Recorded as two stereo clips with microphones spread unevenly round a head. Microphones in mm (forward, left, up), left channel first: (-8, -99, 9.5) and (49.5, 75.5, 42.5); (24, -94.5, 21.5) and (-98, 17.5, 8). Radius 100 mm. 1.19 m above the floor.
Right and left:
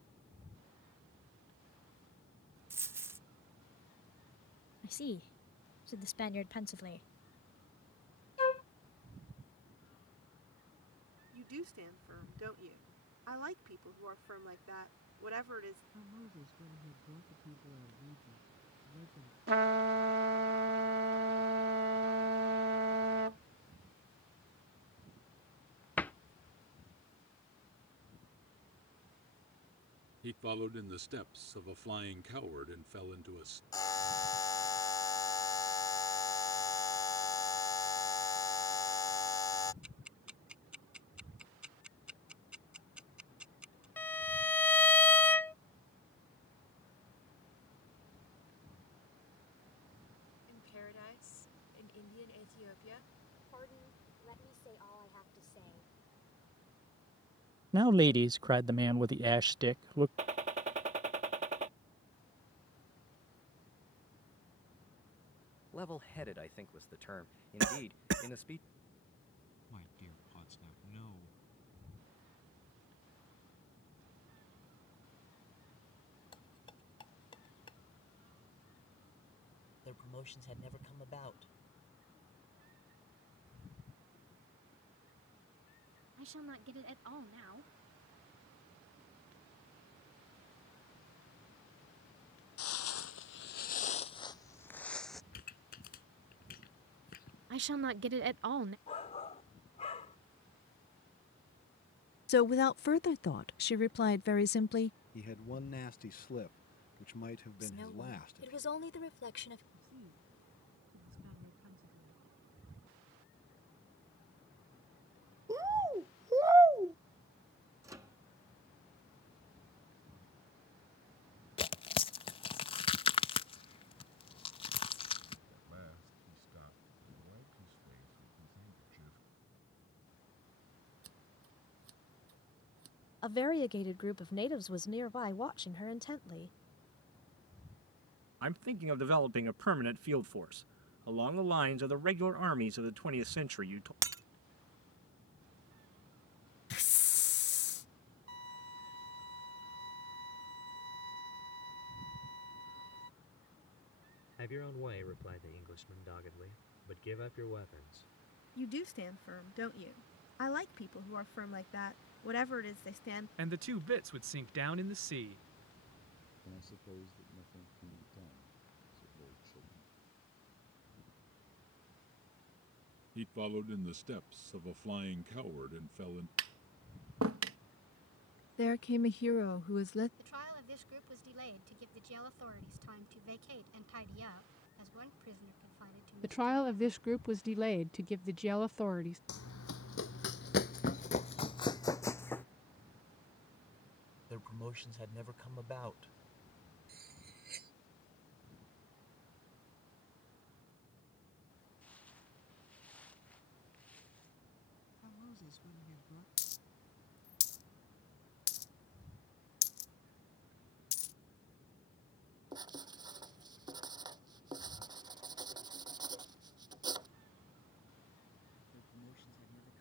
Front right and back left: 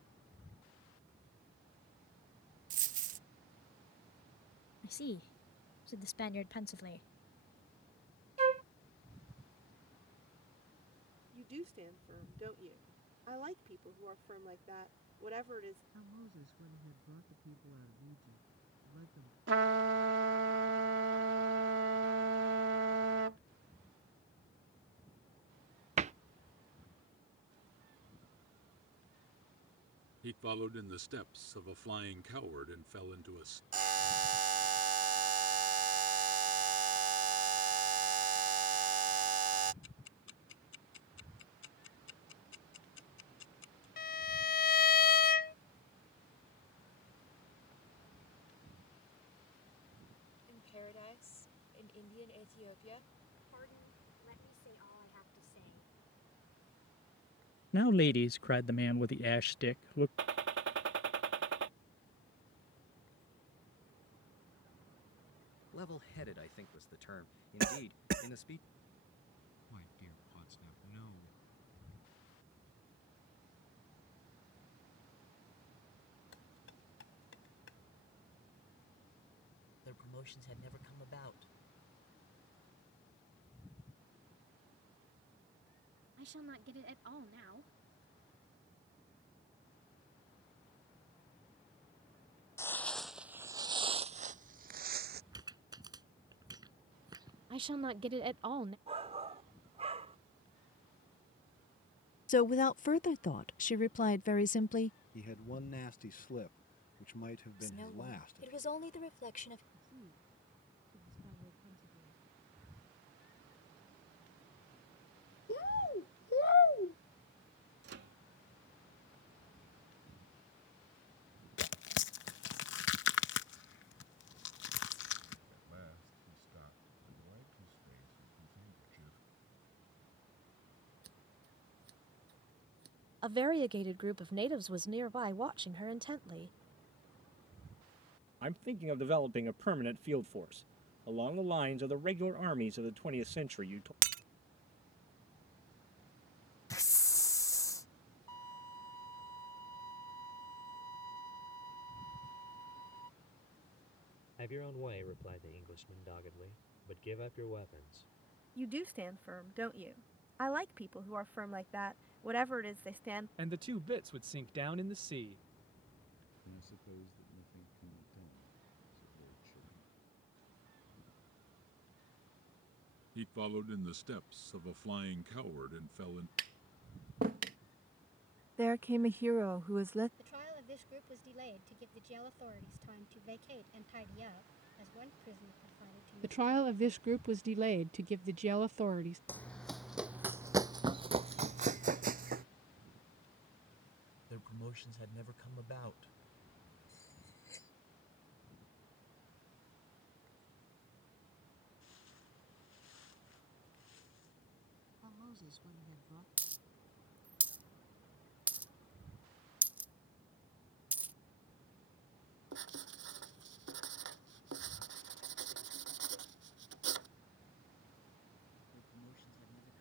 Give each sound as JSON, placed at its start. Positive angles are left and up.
{"t": 2.7, "sound": "a dropped coin", "azimuth_deg": 130}
{"t": 4.8, "sound": "a woman speaking", "azimuth_deg": -70}
{"t": 8.4, "sound": "a flute", "azimuth_deg": -175}
{"t": 11.3, "sound": "a woman speaking", "azimuth_deg": 75}
{"t": 15.9, "sound": "a woman speaking", "azimuth_deg": 140}
{"t": 19.5, "sound": "a trumpet", "azimuth_deg": 115}
{"t": 26.0, "sound": "a cupboard door", "azimuth_deg": 175}
{"t": 30.2, "sound": "a man speaking", "azimuth_deg": 115}
{"t": 33.7, "sound": "a buzzer", "azimuth_deg": 175}
{"t": 39.8, "sound": "ticking", "azimuth_deg": -10}
{"t": 44.0, "sound": "a violin", "azimuth_deg": -40}
{"t": 50.5, "sound": "a woman speaking", "azimuth_deg": -95}
{"t": 53.5, "sound": "a woman speaking", "azimuth_deg": -40}
{"t": 57.7, "sound": "a man speaking", "azimuth_deg": 5}
{"t": 60.2, "sound": "a gunshot", "azimuth_deg": 130}
{"t": 65.7, "sound": "a man speaking", "azimuth_deg": -30}
{"t": 67.6, "sound": "a cough", "azimuth_deg": 100}
{"t": 69.7, "sound": "a man speaking", "azimuth_deg": -50}
{"t": 76.3, "sound": "dishes clattering", "azimuth_deg": -40}
{"t": 79.8, "sound": "a man speaking", "azimuth_deg": -55}
{"t": 86.2, "sound": "a woman speaking", "azimuth_deg": 100}
{"t": 92.6, "sound": "footsteps", "azimuth_deg": -110}
{"t": 95.3, "sound": "a pop", "azimuth_deg": -155}
{"t": 97.5, "sound": "a woman speaking", "azimuth_deg": 85}
{"t": 98.9, "sound": "a shout", "azimuth_deg": -170}
{"t": 102.3, "sound": "a woman speaking", "azimuth_deg": -85}
{"t": 105.1, "sound": "a man speaking", "azimuth_deg": -80}
{"t": 107.6, "sound": "a woman speaking", "azimuth_deg": -80}
{"t": 109.7, "sound": "a woman speaking", "azimuth_deg": 65}
{"t": 115.5, "sound": "a bird", "azimuth_deg": -5}
{"t": 117.8, "sound": "a microwave", "azimuth_deg": 150}
{"t": 121.6, "sound": "tearing paper", "azimuth_deg": -45}
{"t": 125.5, "sound": "a man speaking", "azimuth_deg": 100}
{"t": 131.0, "sound": "scissors", "azimuth_deg": 90}
{"t": 133.2, "sound": "a woman speaking", "azimuth_deg": -165}
{"t": 138.4, "sound": "a man speaking", "azimuth_deg": 80}
{"t": 144.0, "sound": "breaking glass", "azimuth_deg": 125}
{"t": 146.7, "sound": "a hiss", "azimuth_deg": -115}
{"t": 148.3, "sound": "a violin", "azimuth_deg": 35}
{"t": 154.4, "sound": "a man speaking", "azimuth_deg": -85}
{"t": 158.6, "sound": "a woman speaking", "azimuth_deg": -140}
{"t": 163.4, "sound": "a man speaking", "azimuth_deg": 75}
{"t": 166.4, "sound": "a man speaking", "azimuth_deg": -40}
{"t": 173.2, "sound": "a man speaking", "azimuth_deg": 130}
{"t": 176.4, "sound": "tapping", "azimuth_deg": 90}
{"t": 178.6, "sound": "a woman speaking", "azimuth_deg": -145}
{"t": 180.2, "sound": "a woman speaking", "azimuth_deg": 80}
{"t": 186.2, "sound": "a woman speaking", "azimuth_deg": 165}
{"t": 189.3, "sound": "running footsteps", "azimuth_deg": -120}
{"t": 194.3, "sound": "a man speaking", "azimuth_deg": -10}
{"t": 196.9, "sound": "cutlery clinking", "azimuth_deg": 35}
{"t": 201.8, "sound": "footsteps", "azimuth_deg": -25}
{"t": 205.0, "sound": "a woman speaking", "azimuth_deg": -160}
{"t": 206.4, "sound": "a dropped coin", "azimuth_deg": -140}
{"t": 212.5, "sound": "writing", "azimuth_deg": 140}
{"t": 218.7, "sound": "a man speaking", "azimuth_deg": -70}